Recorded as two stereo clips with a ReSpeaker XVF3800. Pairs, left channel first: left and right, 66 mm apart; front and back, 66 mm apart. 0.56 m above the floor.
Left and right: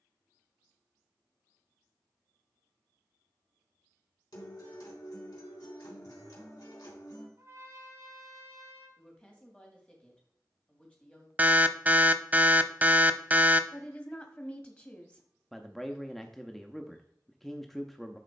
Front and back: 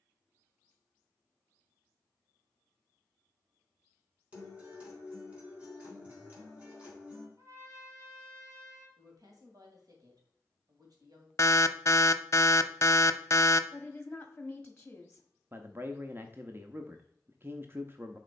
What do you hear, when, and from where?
4.3 s a guitar: 110° left, 3.5 m
7.4 s a trumpet: 135° right, 2.5 m
9.0 s a woman speaking: 160° left, 3 m
11.4 s an alarm: 30° right, 0.6 m
13.7 s a woman speaking: 50° left, 1.3 m
15.5 s a man speaking: 175° left, 0.7 m